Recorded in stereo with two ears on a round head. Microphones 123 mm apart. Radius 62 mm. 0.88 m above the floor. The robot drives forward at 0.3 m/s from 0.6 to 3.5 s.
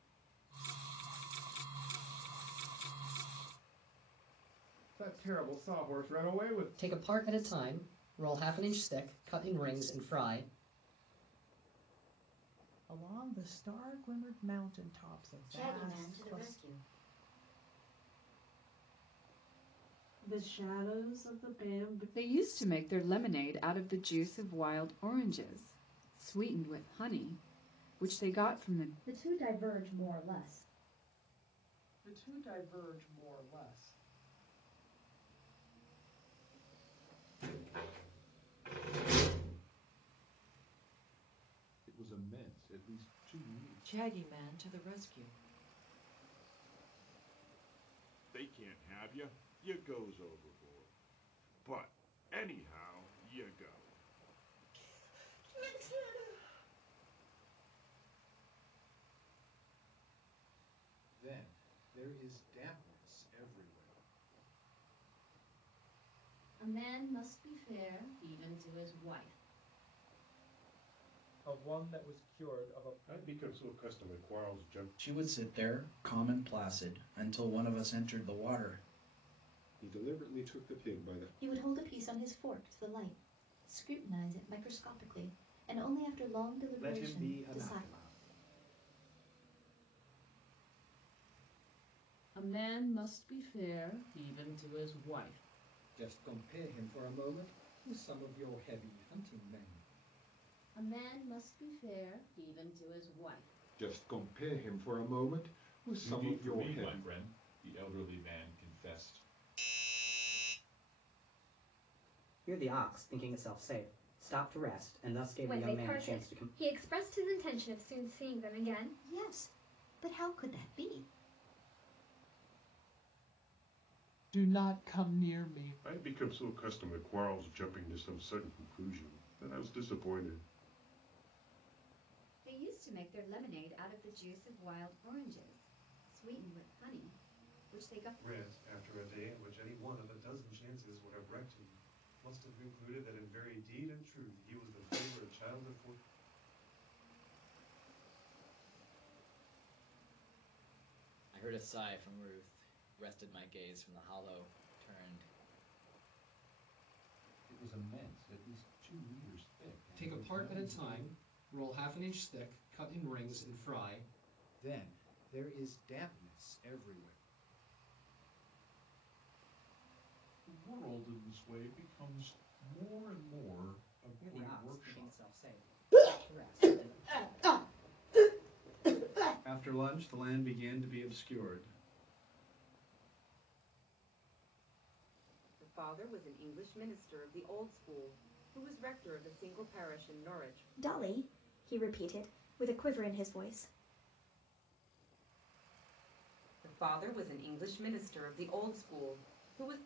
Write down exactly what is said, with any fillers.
That terrible sawhorse ran away with... Take a part at a time, roll half an inch thick, cut in rings, and fry. Along the star-glimmered mountain tops of Shaggyman to the rescue. The shadows of the bamboo. They used to make their lemonade out of the juice of wild oranges, sweetened with honey, which they got from the... The two diverge more or less. The two diverge more or less. It was immense, at least two meters. Shaggyman to the rescue. They can't have you. You goes overboard. But anyhow, you go. Then there is dampness everywhere. A man must be fair even to his wife. Of one that was cured of a... That becomes so accustomed to quarrels, Jim. She would sit there, calm and placid, until one of us entered the water. He deliberately took the pig by the... He would hold a piece on his fork to the light, scrutinize it microscopically, and only after long deliberation Let him be decide. A man must be fair even to his wife. Just compare him for a moment with some of your heavy hunting men. A man must be fair even to his wife. Just compare him for a moment with some of your heavy... my friend, the elderly man confessed. Here the ox, thinking itself safe, stopped to rest, and thus gave when the young man parted, a chance to come... He expressed his intention of soon seeing them again. Yes, but how could that be? Do not come near me. I had become so accustomed to quarrels jumping to some sudden conclusion that I was disappointed. They used to make their lemonade out of the juice of wild oranges, sweetened with honey, which they got... Red, after a day in which any one of a dozen chances would have wrecked him, must have concluded that in very deed and truth he was the favorite child of fortune. I heard a sigh from Ruth, rested my gaze from the hollow, turned. It was immense, at least two meters thick. Take a part at a time, roll half an inch thick, cut in rings, and fry. Then there is dampness everywhere. The world in this way becomes more and more a great workshop. After lunch, the land began to be obscured. Her father was an English minister of the old school, who was rector of a single parish in Norwich. Dolly, he repeated, with a quiver in his voice. Her father was an English minister of the old school, who was...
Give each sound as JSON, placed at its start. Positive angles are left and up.
{"t": 5.0, "sound": "a man speaking", "side_deg": -75, "distance_m": 0.9}
{"t": 6.8, "sound": "a man speaking", "side_deg": -35, "distance_m": 1.0}
{"t": 12.9, "sound": "a woman speaking", "side_deg": -30, "distance_m": 0.7}
{"t": 15.5, "sound": "a woman speaking", "side_deg": -65, "distance_m": 3.5}
{"t": 20.2, "sound": "a woman speaking", "side_deg": -35, "distance_m": 2.0}
{"t": 22.1, "sound": "a woman speaking", "side_deg": 30, "distance_m": 0.5}
{"t": 29.1, "sound": "a woman speaking", "side_deg": -75, "distance_m": 2.0}
{"t": 32.0, "sound": "a woman speaking", "side_deg": 10, "distance_m": 1.8}
{"t": 37.4, "sound": "a rattle", "side_deg": -75, "distance_m": 2.5}
{"t": 41.9, "sound": "a man speaking", "side_deg": -5, "distance_m": 0.8}
{"t": 43.9, "sound": "a woman speaking", "side_deg": -60, "distance_m": 1.0}
{"t": 48.3, "sound": "a man speaking", "side_deg": 10, "distance_m": 0.6}
{"t": 54.7, "sound": "a sneeze", "side_deg": -60, "distance_m": 4.0}
{"t": 61.2, "sound": "a man speaking", "side_deg": -70, "distance_m": 2.0}
{"t": 66.6, "sound": "a woman speaking", "side_deg": -55, "distance_m": 3.0}
{"t": 71.5, "sound": "a man speaking", "side_deg": 25, "distance_m": 1.0}
{"t": 73.1, "sound": "a man speaking", "side_deg": -75, "distance_m": 3.0}
{"t": 75.0, "sound": "a man speaking", "side_deg": -65, "distance_m": 1.1}
{"t": 79.8, "sound": "a man speaking", "side_deg": -80, "distance_m": 3.0}
{"t": 81.4, "sound": "a woman speaking", "side_deg": -40, "distance_m": 2.0}
{"t": 86.8, "sound": "a man speaking", "side_deg": -5, "distance_m": 1.4}
{"t": 92.3, "sound": "a woman speaking", "side_deg": 40, "distance_m": 0.9}
{"t": 96.0, "sound": "a man speaking", "side_deg": -70, "distance_m": 2.5}
{"t": 100.8, "sound": "a woman speaking", "side_deg": 30, "distance_m": 1.2}
{"t": 103.8, "sound": "a man speaking", "side_deg": 10, "distance_m": 0.8}
{"t": 106.0, "sound": "a man speaking", "side_deg": -45, "distance_m": 1.8}
{"t": 109.6, "sound": "a doorbell", "side_deg": -10, "distance_m": 1.1}
{"t": 112.5, "sound": "a man speaking", "side_deg": -20, "distance_m": 1.6}
{"t": 115.5, "sound": "a woman speaking", "side_deg": -15, "distance_m": 1.8}
{"t": 119.0, "sound": "a woman speaking", "side_deg": 30, "distance_m": 1.0}
{"t": 124.3, "sound": "a woman speaking", "side_deg": 30, "distance_m": 0.5}
{"t": 125.8, "sound": "a man speaking", "side_deg": 0, "distance_m": 1.4}
{"t": 132.4, "sound": "a woman speaking", "side_deg": -80, "distance_m": 2.5}
{"t": 138.2, "sound": "a man speaking", "side_deg": -70, "distance_m": 3.5}
{"t": 144.9, "sound": "a snare drum", "side_deg": 25, "distance_m": 1.0}
{"t": 151.3, "sound": "a man speaking", "side_deg": -45, "distance_m": 0.8}
{"t": 157.5, "sound": "a man speaking", "side_deg": 5, "distance_m": 1.8}
{"t": 160.0, "sound": "a man speaking", "side_deg": -75, "distance_m": 3.5}
{"t": 164.6, "sound": "a man speaking", "side_deg": 60, "distance_m": 0.6}
{"t": 170.5, "sound": "a man speaking", "side_deg": -15, "distance_m": 1.9}
{"t": 174.2, "sound": "a man speaking", "side_deg": -80, "distance_m": 3.0}
{"t": 175.9, "sound": "a shout", "side_deg": -15, "distance_m": 1.6}
{"t": 179.4, "sound": "a man speaking", "side_deg": 0, "distance_m": 1.6}
{"t": 185.6, "sound": "a woman speaking", "side_deg": -20, "distance_m": 1.8}
{"t": 190.8, "sound": "a woman speaking", "side_deg": 30, "distance_m": 0.5}
{"t": 196.6, "sound": "a woman speaking", "side_deg": -35, "distance_m": 1.6}